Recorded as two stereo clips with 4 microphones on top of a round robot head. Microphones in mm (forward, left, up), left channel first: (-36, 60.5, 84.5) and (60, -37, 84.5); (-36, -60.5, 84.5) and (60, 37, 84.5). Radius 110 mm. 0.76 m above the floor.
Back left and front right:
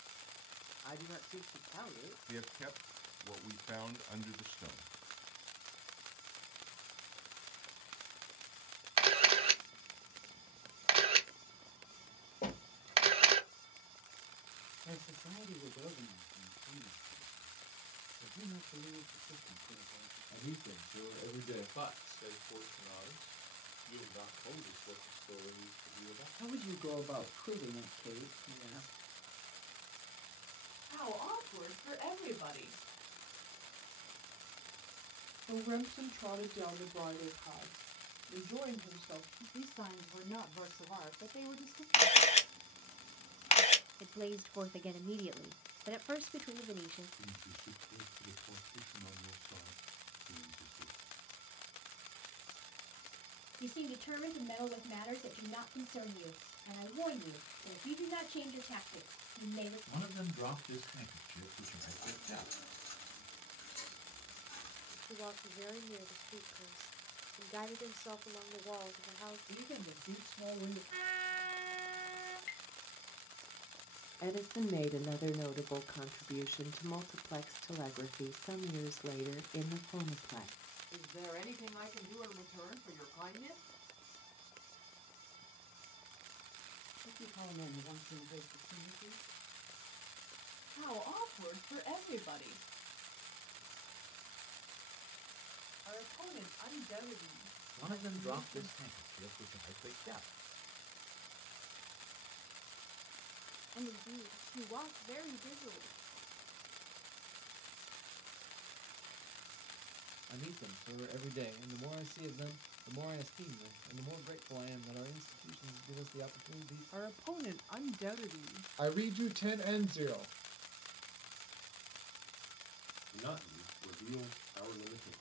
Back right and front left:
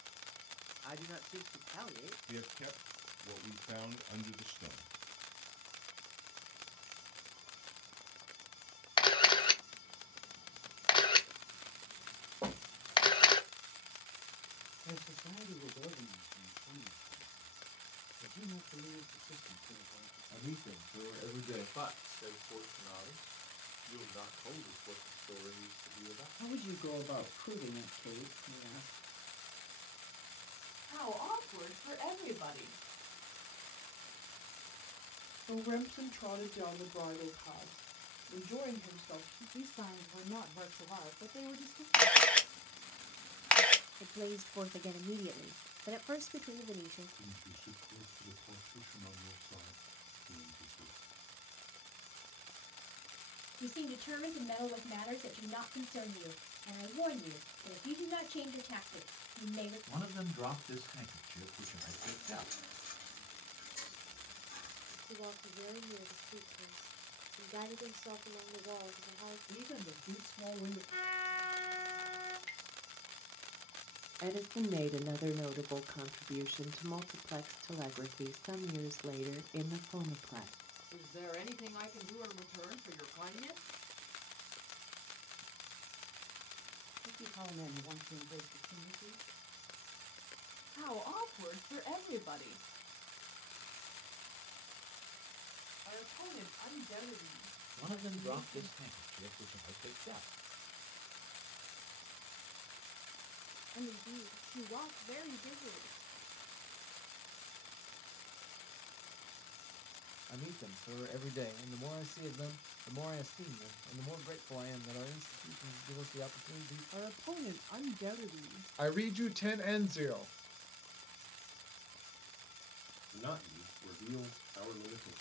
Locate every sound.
0.8 s a man speaking: 120° left, 0.9 m
2.3 s a man speaking: 30° left, 0.9 m
9.0 s a camera shutter: 85° right, 0.6 m
12.4 s a door slam: 120° left, 0.8 m
14.8 s a man speaking: 110° right, 1.3 m
20.3 s a man speaking: 170° left, 1.7 m
21.8 s a man speaking: 155° left, 1.5 m
26.4 s a woman speaking: 135° right, 1.3 m
30.9 s a woman speaking: 165° left, 2.5 m
35.5 s a woman speaking: 105° right, 1.5 m
39.5 s a woman speaking: 175° right, 1.3 m
41.9 s a camera shutter: 145° left, 0.7 m
44.0 s a woman speaking: 20° left, 0.6 m
47.2 s a man speaking: 175° right, 2 m
53.6 s a woman speaking: straight behind, 2 m
59.9 s a man speaking: 140° left, 1.6 m
61.6 s a dropped coin: 175° right, 2.5 m
65.1 s a woman speaking: 45° left, 0.7 m
69.5 s a woman speaking: 175° right, 2.5 m
70.9 s a trumpet: 95° right, 1.8 m
72.5 s tapping: 135° left, 1.4 m
74.2 s a woman speaking: 90° left, 0.8 m
80.9 s a woman speaking: 155° right, 2.5 m
87.0 s a man speaking: 135° left, 1.5 m
90.8 s a woman speaking: 170° left, 1.1 m
95.8 s a woman speaking: 125° right, 1.8 m
97.8 s a man speaking: 10° left, 0.8 m
103.8 s a woman speaking: 155° right, 0.9 m
110.3 s a man speaking: 70° right, 0.8 m
116.9 s a woman speaking: 35° left, 0.5 m
118.8 s a woman speaking: 45° right, 0.8 m
123.1 s a man speaking: straight behind, 1.9 m